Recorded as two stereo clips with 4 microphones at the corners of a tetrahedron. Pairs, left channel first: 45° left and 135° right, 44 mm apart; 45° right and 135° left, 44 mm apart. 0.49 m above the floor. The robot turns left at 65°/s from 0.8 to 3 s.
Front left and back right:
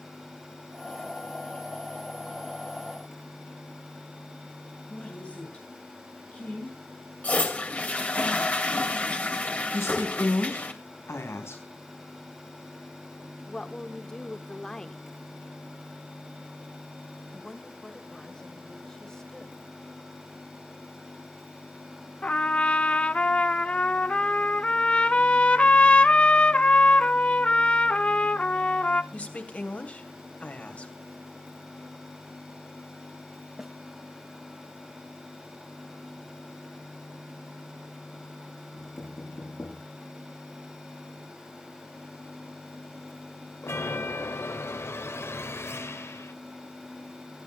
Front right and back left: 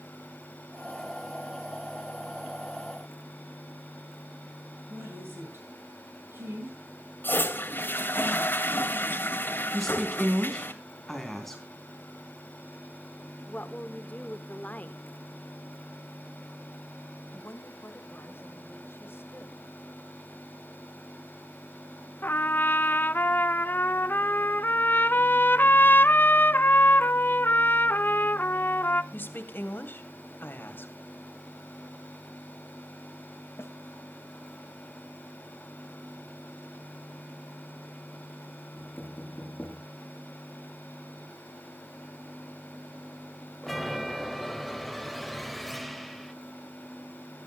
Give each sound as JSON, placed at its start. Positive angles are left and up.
{"t": 4.9, "sound": "a woman speaking", "azimuth_deg": 105, "distance_m": 7.0}
{"t": 7.2, "sound": "a toilet flushing", "azimuth_deg": -10, "distance_m": 2.0}
{"t": 9.7, "sound": "a woman speaking", "azimuth_deg": 35, "distance_m": 3.5}
{"t": 13.5, "sound": "a woman speaking", "azimuth_deg": -25, "distance_m": 1.4}
{"t": 17.3, "sound": "a woman speaking", "azimuth_deg": -30, "distance_m": 2.5}
{"t": 22.2, "sound": "a trumpet", "azimuth_deg": -15, "distance_m": 0.6}
{"t": 29.1, "sound": "a woman speaking", "azimuth_deg": -10, "distance_m": 2.5}
{"t": 33.6, "sound": "a snare drum", "azimuth_deg": -50, "distance_m": 1.7}
{"t": 38.7, "sound": "knocking", "azimuth_deg": 5, "distance_m": 5.5}
{"t": 43.6, "sound": "a chime", "azimuth_deg": 45, "distance_m": 1.0}